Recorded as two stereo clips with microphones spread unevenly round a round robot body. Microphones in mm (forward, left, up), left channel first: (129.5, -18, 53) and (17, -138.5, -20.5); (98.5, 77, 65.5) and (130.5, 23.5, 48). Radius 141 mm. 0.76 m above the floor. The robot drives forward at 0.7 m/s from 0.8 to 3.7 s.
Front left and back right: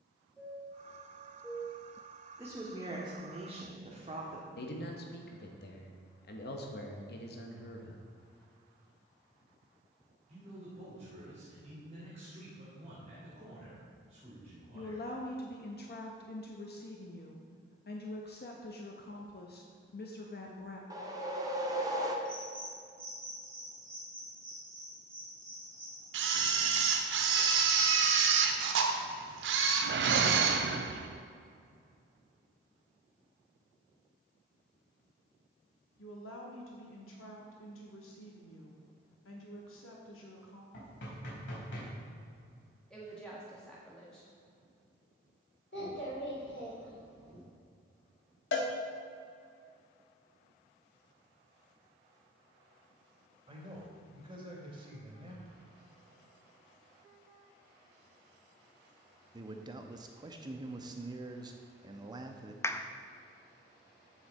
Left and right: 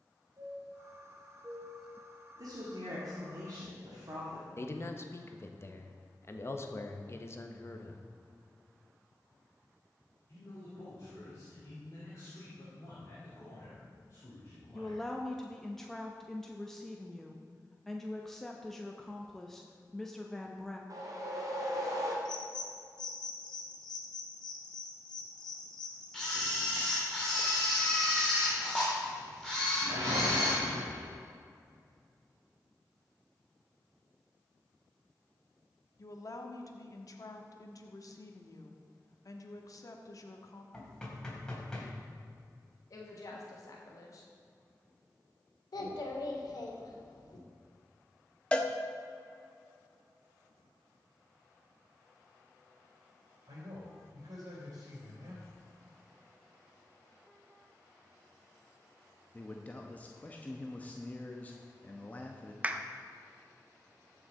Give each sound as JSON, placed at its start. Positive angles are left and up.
{"t": 0.4, "sound": "a chime", "azimuth_deg": -40, "distance_m": 3.0}
{"t": 2.4, "sound": "a woman speaking", "azimuth_deg": -65, "distance_m": 1.9}
{"t": 4.6, "sound": "a man speaking", "azimuth_deg": 75, "distance_m": 1.1}
{"t": 10.3, "sound": "a man speaking", "azimuth_deg": 180, "distance_m": 3.0}
{"t": 14.7, "sound": "a woman speaking", "azimuth_deg": 20, "distance_m": 1.0}
{"t": 20.9, "sound": "a whoosh", "azimuth_deg": -75, "distance_m": 1.7}
{"t": 22.2, "sound": "a bird", "azimuth_deg": 135, "distance_m": 0.6}
{"t": 26.1, "sound": "a camera shutter", "azimuth_deg": -155, "distance_m": 0.8}
{"t": 29.8, "sound": "a whoosh", "azimuth_deg": -110, "distance_m": 0.7}
{"t": 36.0, "sound": "a woman speaking", "azimuth_deg": 85, "distance_m": 1.3}
{"t": 40.7, "sound": "knocking", "azimuth_deg": 40, "distance_m": 3.5}
{"t": 42.9, "sound": "a woman speaking", "azimuth_deg": 155, "distance_m": 1.4}
{"t": 45.7, "sound": "a child speaking", "azimuth_deg": 105, "distance_m": 1.9}
{"t": 48.5, "sound": "a cowbell", "azimuth_deg": 40, "distance_m": 1.2}
{"t": 53.5, "sound": "a man speaking", "azimuth_deg": -75, "distance_m": 3.0}
{"t": 59.3, "sound": "a man speaking", "azimuth_deg": -160, "distance_m": 0.7}
{"t": 62.6, "sound": "a clap", "azimuth_deg": -55, "distance_m": 0.7}